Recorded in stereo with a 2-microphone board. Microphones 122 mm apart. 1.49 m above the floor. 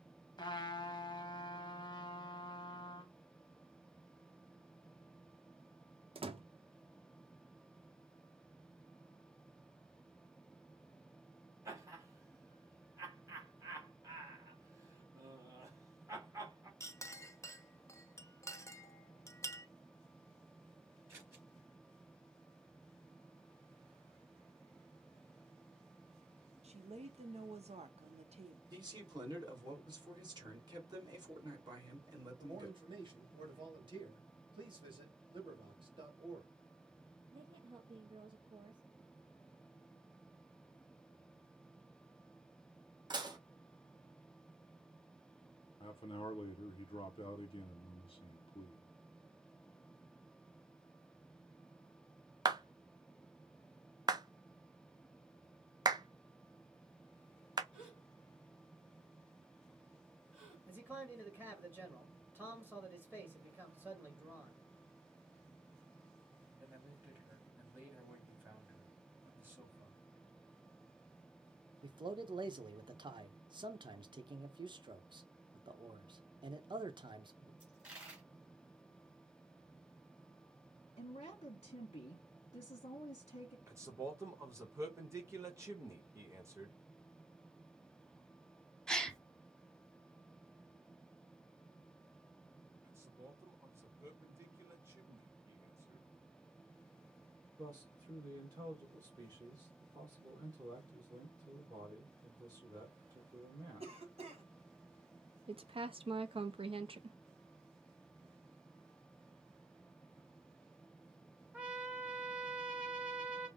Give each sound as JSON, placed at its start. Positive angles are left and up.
{"t": 0.4, "sound": "a trumpet", "side_deg": 35, "distance_m": 0.8}
{"t": 6.2, "sound": "a door slam", "side_deg": -50, "distance_m": 0.7}
{"t": 11.7, "sound": "laughter", "side_deg": -25, "distance_m": 1.7}
{"t": 16.8, "sound": "a clink", "side_deg": 25, "distance_m": 0.5}
{"t": 21.1, "sound": "scissors", "side_deg": -20, "distance_m": 3.5}
{"t": 26.6, "sound": "a woman speaking", "side_deg": -60, "distance_m": 0.8}
{"t": 28.7, "sound": "a man speaking", "side_deg": -35, "distance_m": 2.0}
{"t": 32.4, "sound": "a man speaking", "side_deg": -40, "distance_m": 2.0}
{"t": 37.3, "sound": "a woman speaking", "side_deg": -40, "distance_m": 0.6}
{"t": 43.1, "sound": "dishes clattering", "side_deg": -35, "distance_m": 1.0}
{"t": 45.8, "sound": "a man speaking", "side_deg": 45, "distance_m": 0.6}
{"t": 52.5, "sound": "a clap", "side_deg": -35, "distance_m": 0.5}
{"t": 57.7, "sound": "a gasp", "side_deg": -10, "distance_m": 1.6}
{"t": 60.7, "sound": "a man speaking", "side_deg": -15, "distance_m": 1.8}
{"t": 66.6, "sound": "a man speaking", "side_deg": -15, "distance_m": 2.5}
{"t": 71.8, "sound": "a man speaking", "side_deg": -40, "distance_m": 0.8}
{"t": 77.6, "sound": "a dropped coin", "side_deg": -15, "distance_m": 3.0}
{"t": 81.0, "sound": "a woman speaking", "side_deg": 60, "distance_m": 1.2}
{"t": 83.7, "sound": "a man speaking", "side_deg": -25, "distance_m": 1.0}
{"t": 88.9, "sound": "a gasp", "side_deg": 5, "distance_m": 0.6}
{"t": 92.8, "sound": "a man speaking", "side_deg": -20, "distance_m": 1.6}
{"t": 97.6, "sound": "a man speaking", "side_deg": -35, "distance_m": 2.5}
{"t": 103.8, "sound": "a cough", "side_deg": -55, "distance_m": 1.7}
{"t": 105.5, "sound": "a woman speaking", "side_deg": -50, "distance_m": 0.6}
{"t": 111.5, "sound": "a trumpet", "side_deg": -15, "distance_m": 1.2}